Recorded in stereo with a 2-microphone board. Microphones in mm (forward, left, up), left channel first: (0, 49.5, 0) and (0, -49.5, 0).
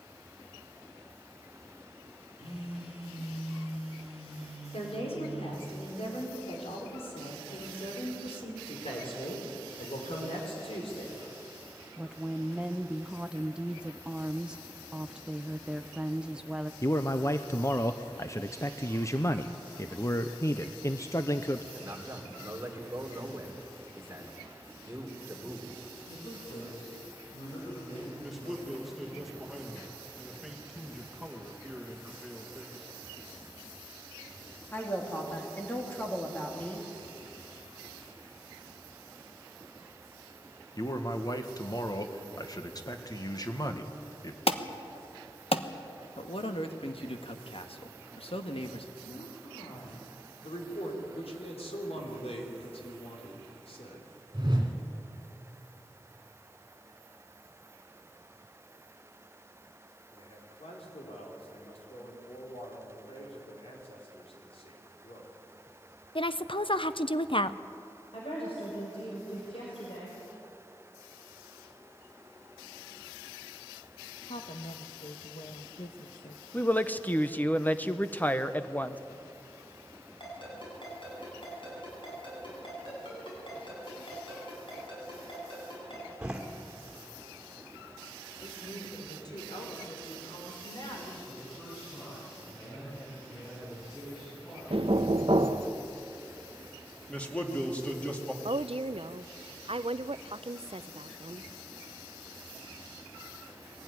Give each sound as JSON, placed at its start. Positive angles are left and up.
{"t": 2.4, "sound": "a phone buzzing", "side_deg": 80, "distance_m": 2.5}
{"t": 4.7, "sound": "a woman speaking", "side_deg": 85, "distance_m": 5.0}
{"t": 8.7, "sound": "a man speaking", "side_deg": 75, "distance_m": 4.0}
{"t": 12.0, "sound": "a woman speaking", "side_deg": -10, "distance_m": 0.6}
{"t": 16.8, "sound": "a man speaking", "side_deg": 30, "distance_m": 0.7}
{"t": 21.7, "sound": "a man speaking", "side_deg": -20, "distance_m": 3.0}
{"t": 26.1, "sound": "a man speaking", "side_deg": 70, "distance_m": 5.0}
{"t": 28.2, "sound": "a man speaking", "side_deg": -5, "distance_m": 1.9}
{"t": 34.7, "sound": "a woman speaking", "side_deg": 20, "distance_m": 3.0}
{"t": 40.8, "sound": "a man speaking", "side_deg": 40, "distance_m": 1.6}
{"t": 44.5, "sound": "an alarm", "side_deg": 75, "distance_m": 1.0}
{"t": 46.2, "sound": "a man speaking", "side_deg": 70, "distance_m": 1.5}
{"t": 49.0, "sound": "a woman speaking", "side_deg": 75, "distance_m": 3.5}
{"t": 50.4, "sound": "a man speaking", "side_deg": 80, "distance_m": 4.0}
{"t": 54.3, "sound": "a whoosh", "side_deg": -50, "distance_m": 3.5}
{"t": 60.1, "sound": "a man speaking", "side_deg": 85, "distance_m": 5.0}
{"t": 66.2, "sound": "a woman speaking", "side_deg": 60, "distance_m": 0.7}
{"t": 68.1, "sound": "a woman speaking", "side_deg": 75, "distance_m": 5.0}
{"t": 74.3, "sound": "a woman speaking", "side_deg": 75, "distance_m": 1.1}
{"t": 76.5, "sound": "a woman speaking", "side_deg": 20, "distance_m": 0.9}
{"t": 80.2, "sound": "a ringtone", "side_deg": 55, "distance_m": 9.0}
{"t": 86.2, "sound": "a door slam", "side_deg": -10, "distance_m": 2.5}
{"t": 88.4, "sound": "a woman speaking", "side_deg": 45, "distance_m": 5.5}
{"t": 91.3, "sound": "a man speaking", "side_deg": 50, "distance_m": 9.5}
{"t": 94.7, "sound": "knocking", "side_deg": -70, "distance_m": 0.9}
{"t": 97.1, "sound": "a man speaking", "side_deg": 15, "distance_m": 2.5}
{"t": 98.5, "sound": "a woman speaking", "side_deg": -75, "distance_m": 0.6}